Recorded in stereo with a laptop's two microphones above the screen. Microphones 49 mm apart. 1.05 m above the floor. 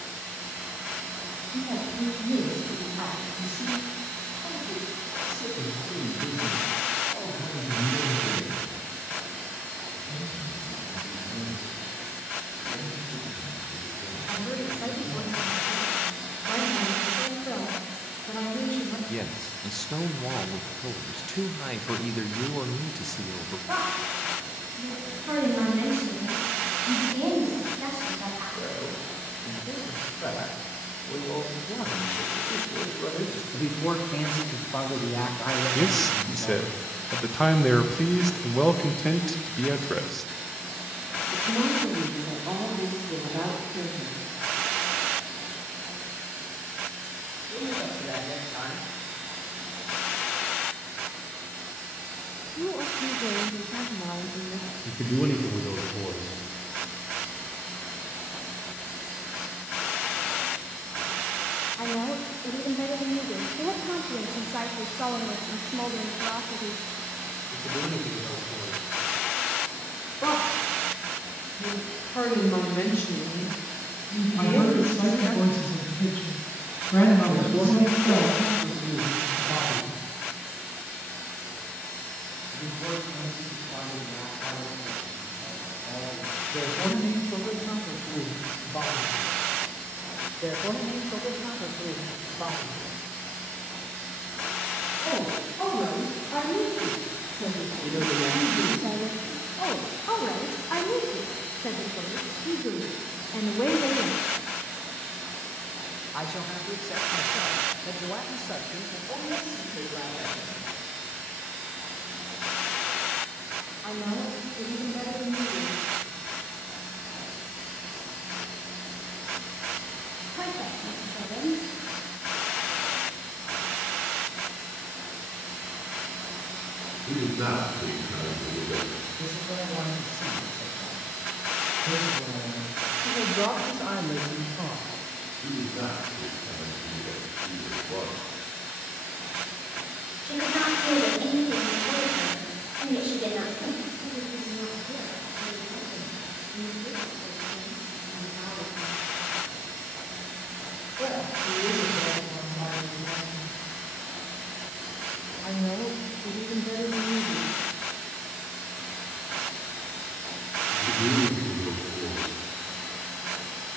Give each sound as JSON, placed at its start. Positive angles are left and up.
{"t": 1.5, "sound": "a woman speaking", "side_deg": -80, "distance_m": 4.0}
{"t": 3.4, "sound": "a man speaking", "side_deg": 65, "distance_m": 1.3}
{"t": 10.0, "sound": "a man speaking", "side_deg": -65, "distance_m": 4.0}
{"t": 14.3, "sound": "a woman speaking", "side_deg": 50, "distance_m": 2.0}
{"t": 19.1, "sound": "a man speaking", "side_deg": 5, "distance_m": 0.5}
{"t": 23.7, "sound": "a woman speaking", "side_deg": -80, "distance_m": 2.5}
{"t": 28.6, "sound": "a man speaking", "side_deg": 55, "distance_m": 1.2}
{"t": 33.5, "sound": "a man speaking", "side_deg": 35, "distance_m": 0.6}
{"t": 35.8, "sound": "a man speaking", "side_deg": 5, "distance_m": 0.6}
{"t": 41.3, "sound": "a woman speaking", "side_deg": -85, "distance_m": 1.0}
{"t": 47.5, "sound": "a man speaking", "side_deg": -55, "distance_m": 3.5}
{"t": 52.6, "sound": "a woman speaking", "side_deg": 20, "distance_m": 0.6}
{"t": 54.9, "sound": "a man speaking", "side_deg": 10, "distance_m": 0.7}
{"t": 61.8, "sound": "a woman speaking", "side_deg": 55, "distance_m": 0.9}
{"t": 63.6, "sound": "a woman speaking", "side_deg": -15, "distance_m": 0.6}
{"t": 67.5, "sound": "a man speaking", "side_deg": 10, "distance_m": 1.3}
{"t": 70.2, "sound": "a woman speaking", "side_deg": 60, "distance_m": 1.7}
{"t": 74.4, "sound": "a woman speaking", "side_deg": 60, "distance_m": 1.8}
{"t": 77.3, "sound": "a man speaking", "side_deg": -75, "distance_m": 3.0}
{"t": 82.5, "sound": "a man speaking", "side_deg": -20, "distance_m": 4.0}
{"t": 86.5, "sound": "a man speaking", "side_deg": 45, "distance_m": 1.3}
{"t": 90.4, "sound": "a man speaking", "side_deg": -10, "distance_m": 0.6}
{"t": 95.0, "sound": "a woman speaking", "side_deg": 10, "distance_m": 2.5}
{"t": 97.8, "sound": "a woman speaking", "side_deg": -30, "distance_m": 1.1}
{"t": 99.6, "sound": "a woman speaking", "side_deg": 50, "distance_m": 0.9}
{"t": 106.1, "sound": "a man speaking", "side_deg": 5, "distance_m": 1.0}
{"t": 109.1, "sound": "a woman speaking", "side_deg": -35, "distance_m": 3.0}
{"t": 113.8, "sound": "a woman speaking", "side_deg": -15, "distance_m": 3.0}
{"t": 120.3, "sound": "a woman speaking", "side_deg": -30, "distance_m": 1.0}
{"t": 127.1, "sound": "a man speaking", "side_deg": -85, "distance_m": 3.0}
{"t": 129.2, "sound": "a man speaking", "side_deg": -50, "distance_m": 1.4}
{"t": 133.0, "sound": "a woman speaking", "side_deg": -15, "distance_m": 0.8}
{"t": 135.4, "sound": "a man speaking", "side_deg": -80, "distance_m": 3.0}
{"t": 140.2, "sound": "a woman speaking", "side_deg": -30, "distance_m": 3.5}
{"t": 144.0, "sound": "a woman speaking", "side_deg": -50, "distance_m": 2.5}
{"t": 151.0, "sound": "a woman speaking", "side_deg": -5, "distance_m": 4.0}
{"t": 155.4, "sound": "a woman speaking", "side_deg": 40, "distance_m": 1.1}
{"t": 160.7, "sound": "a man speaking", "side_deg": -5, "distance_m": 3.5}